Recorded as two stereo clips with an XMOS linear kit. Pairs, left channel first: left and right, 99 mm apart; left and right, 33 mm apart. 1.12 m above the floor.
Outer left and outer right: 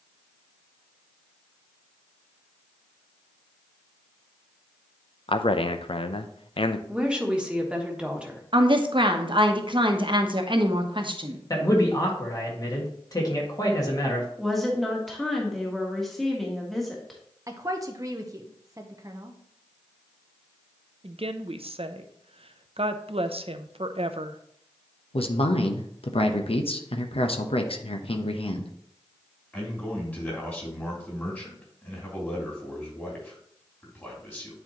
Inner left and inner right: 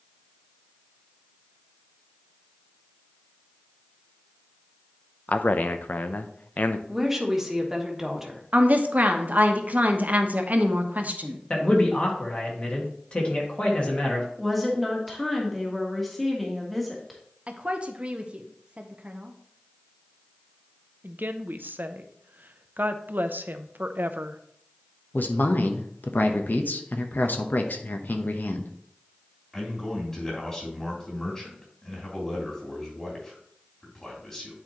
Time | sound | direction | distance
5.3 | a man speaking | 65° left (ahead or behind) | 0.6 m
6.9 | a woman speaking | 10° right (ahead or behind) | 1.3 m
8.5 | a woman speaking | 55° right (ahead or behind) | 0.9 m
11.5 | a man speaking | 40° left (ahead or behind) | 1.8 m
14.4 | a woman speaking | centre (ahead or behind) | 1.4 m
17.5 | a woman speaking | 35° right (ahead or behind) | 0.7 m
21.0 | a woman speaking | 75° right (ahead or behind) | 0.6 m
25.1 | a man speaking | 70° left (ahead or behind) | 0.9 m
29.5 | a man speaking | 20° left (ahead or behind) | 3 m